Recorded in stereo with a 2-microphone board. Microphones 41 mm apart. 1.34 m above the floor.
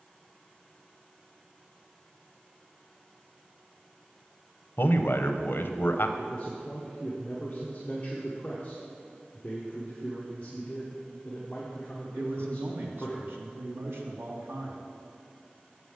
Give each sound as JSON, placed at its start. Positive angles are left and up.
{"t": 4.8, "sound": "a man speaking", "side_deg": 60, "distance_m": 0.6}
{"t": 6.2, "sound": "a man speaking", "side_deg": 35, "distance_m": 1.0}
{"t": 12.1, "sound": "a man speaking", "side_deg": -70, "distance_m": 1.3}